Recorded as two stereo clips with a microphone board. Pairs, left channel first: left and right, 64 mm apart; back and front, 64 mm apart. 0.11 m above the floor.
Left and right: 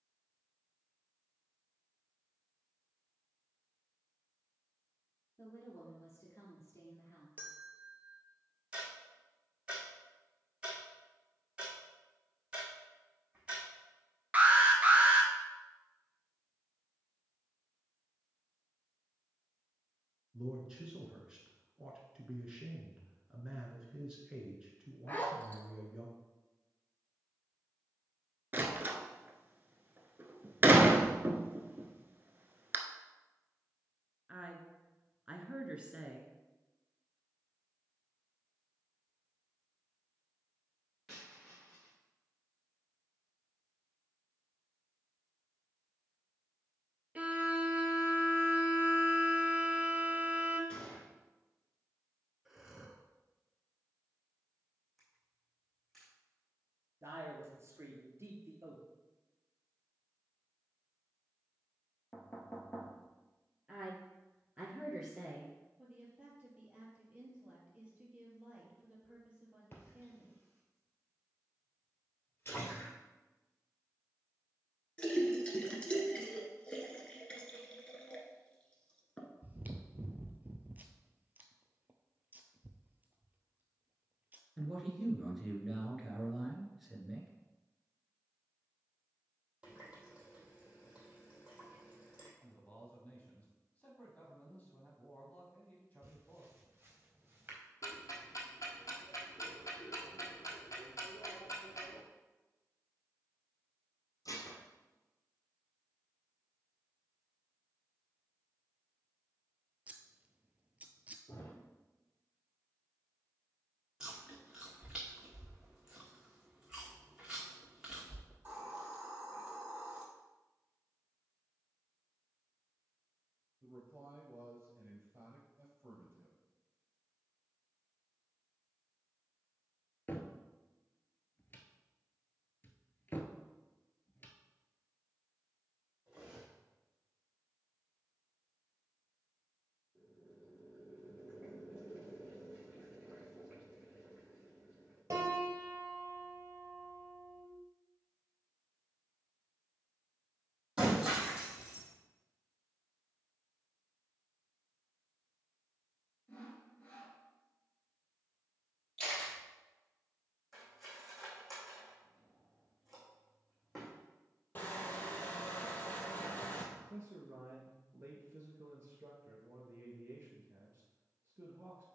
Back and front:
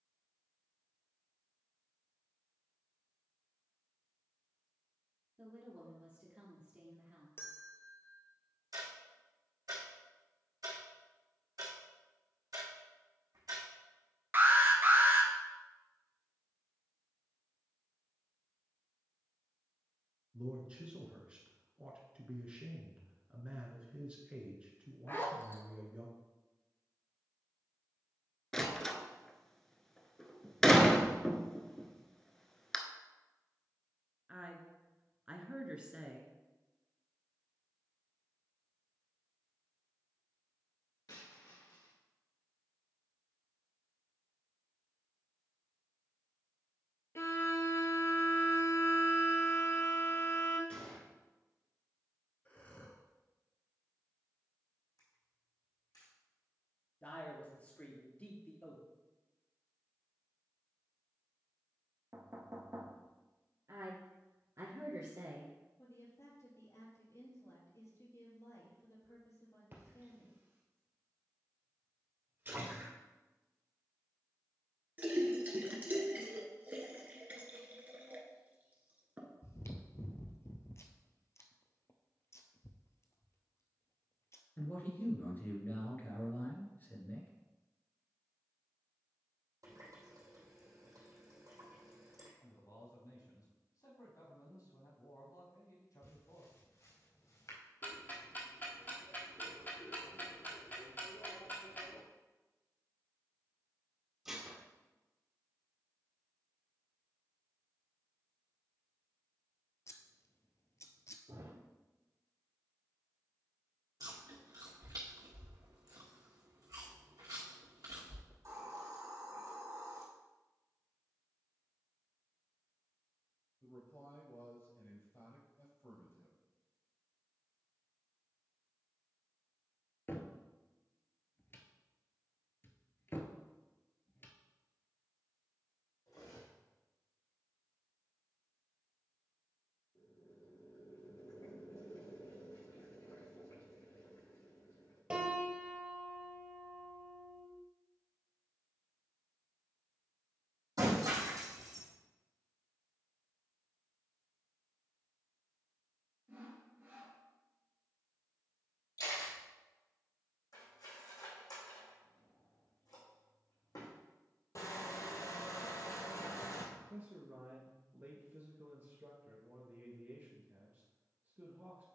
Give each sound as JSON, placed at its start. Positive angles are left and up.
{"t": 5.4, "sound": "a woman speaking", "azimuth_deg": 55, "distance_m": 2.0}
{"t": 7.4, "sound": "a bell", "azimuth_deg": -140, "distance_m": 1.0}
{"t": 8.7, "sound": "ticking", "azimuth_deg": -20, "distance_m": 2.5}
{"t": 14.3, "sound": "an alarm", "azimuth_deg": -40, "distance_m": 1.1}
{"t": 20.3, "sound": "a man speaking", "azimuth_deg": -35, "distance_m": 1.3}
{"t": 25.1, "sound": "a zipper", "azimuth_deg": 140, "distance_m": 1.1}
{"t": 28.5, "sound": "a door slam", "azimuth_deg": -105, "distance_m": 0.8}
{"t": 34.3, "sound": "a woman speaking", "azimuth_deg": -50, "distance_m": 1.1}
{"t": 41.1, "sound": "a dropped coin", "azimuth_deg": -175, "distance_m": 4.0}
{"t": 47.1, "sound": "a violin", "azimuth_deg": -150, "distance_m": 0.9}
{"t": 50.7, "sound": "a gunshot", "azimuth_deg": 140, "distance_m": 1.7}
{"t": 52.5, "sound": "breathing", "azimuth_deg": -165, "distance_m": 1.4}
{"t": 55.0, "sound": "a camera shutter", "azimuth_deg": 180, "distance_m": 3.0}
{"t": 57.0, "sound": "a man speaking", "azimuth_deg": -120, "distance_m": 1.9}
{"t": 62.1, "sound": "knocking", "azimuth_deg": 30, "distance_m": 1.9}
{"t": 63.7, "sound": "a woman speaking", "azimuth_deg": -15, "distance_m": 1.9}
{"t": 65.8, "sound": "a woman speaking", "azimuth_deg": -160, "distance_m": 3.0}
{"t": 69.7, "sound": "a splash", "azimuth_deg": 45, "distance_m": 2.5}
{"t": 75.0, "sound": "a splash", "azimuth_deg": 30, "distance_m": 1.4}
{"t": 79.4, "sound": "chewing", "azimuth_deg": -145, "distance_m": 0.8}
{"t": 84.6, "sound": "a man speaking", "azimuth_deg": -175, "distance_m": 1.7}
{"t": 89.6, "sound": "a running tap", "azimuth_deg": -20, "distance_m": 3.0}
{"t": 92.4, "sound": "a man speaking", "azimuth_deg": 160, "distance_m": 3.5}
{"t": 96.0, "sound": "footsteps", "azimuth_deg": -145, "distance_m": 3.0}
{"t": 97.8, "sound": "ticking", "azimuth_deg": 120, "distance_m": 1.5}
{"t": 104.2, "sound": "dishes clattering", "azimuth_deg": 80, "distance_m": 1.6}
{"t": 109.9, "sound": "scissors", "azimuth_deg": -150, "distance_m": 0.7}
{"t": 111.3, "sound": "a thud", "azimuth_deg": 40, "distance_m": 2.0}
{"t": 114.0, "sound": "chewing", "azimuth_deg": -10, "distance_m": 2.5}
{"t": 118.3, "sound": "a hiss", "azimuth_deg": -25, "distance_m": 2.0}
{"t": 123.6, "sound": "a man speaking", "azimuth_deg": -135, "distance_m": 3.0}
{"t": 130.1, "sound": "a cupboard door", "azimuth_deg": 140, "distance_m": 0.9}
{"t": 136.1, "sound": "cutlery clinking", "azimuth_deg": -160, "distance_m": 3.0}
{"t": 139.9, "sound": "boiling", "azimuth_deg": -165, "distance_m": 4.0}
{"t": 145.1, "sound": "a piano", "azimuth_deg": -75, "distance_m": 1.9}
{"t": 150.8, "sound": "breaking glass", "azimuth_deg": -15, "distance_m": 3.0}
{"t": 156.3, "sound": "sawing", "azimuth_deg": 40, "distance_m": 2.0}
{"t": 159.0, "sound": "a camera shutter", "azimuth_deg": 165, "distance_m": 2.5}
{"t": 160.5, "sound": "cutlery clinking", "azimuth_deg": 180, "distance_m": 3.5}
{"t": 164.6, "sound": "crushing", "azimuth_deg": 150, "distance_m": 1.2}
{"t": 166.8, "sound": "a man speaking", "azimuth_deg": -45, "distance_m": 1.6}